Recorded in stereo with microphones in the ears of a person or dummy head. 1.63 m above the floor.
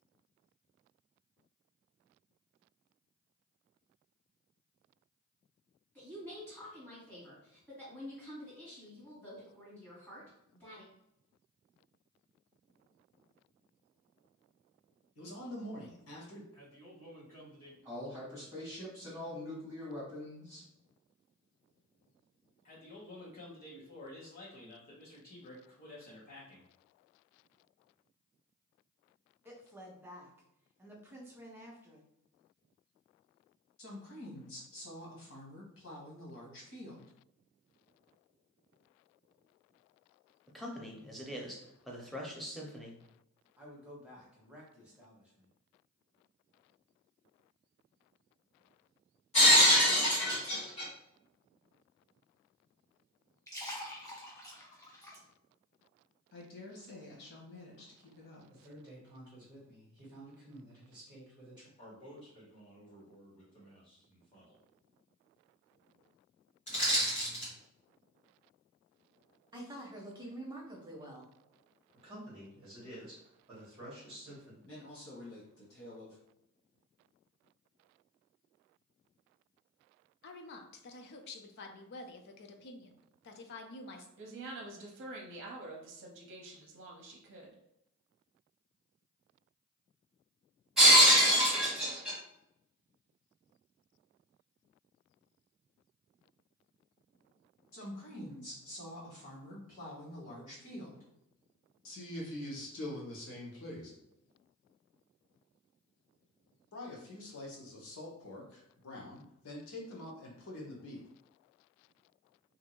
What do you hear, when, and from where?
6.0 s a woman speaking: 10° left (ahead or behind), 1.9 m
15.2 s a man speaking: 90° left, 1.1 m
16.5 s a man speaking: 15° left (ahead or behind), 1.9 m
17.9 s a man speaking: 20° right (ahead or behind), 1.6 m
22.6 s a man speaking: 45° left (ahead or behind), 1.0 m
29.4 s a woman speaking: 15° right (ahead or behind), 0.6 m
33.8 s a woman speaking: 75° left (ahead or behind), 1.3 m
40.5 s a man speaking: 5° left (ahead or behind), 0.6 m
43.6 s a man speaking: 10° right (ahead or behind), 1.0 m
49.3 s breaking glass: 35° left (ahead or behind), 1.4 m
53.5 s a splash: 15° left (ahead or behind), 0.5 m
56.3 s a woman speaking: 65° left (ahead or behind), 1.1 m
58.5 s a man speaking: 25° right (ahead or behind), 1.5 m
61.8 s a man speaking: 35° left (ahead or behind), 1.6 m
66.7 s crushing: 35° left (ahead or behind), 1.1 m
69.5 s a woman speaking: 25° right (ahead or behind), 0.7 m
71.9 s a man speaking: 35° right (ahead or behind), 1.2 m
74.6 s a man speaking: 75° left (ahead or behind), 1.7 m
80.2 s a woman speaking: 65° left (ahead or behind), 0.5 m
84.2 s a woman speaking: 65° right (ahead or behind), 0.6 m
90.8 s breaking glass: 5° right (ahead or behind), 1.8 m
97.7 s a woman speaking: 40° left (ahead or behind), 1.4 m
101.8 s a man speaking: 75° left (ahead or behind), 1.0 m
106.7 s a man speaking: 75° left (ahead or behind), 0.9 m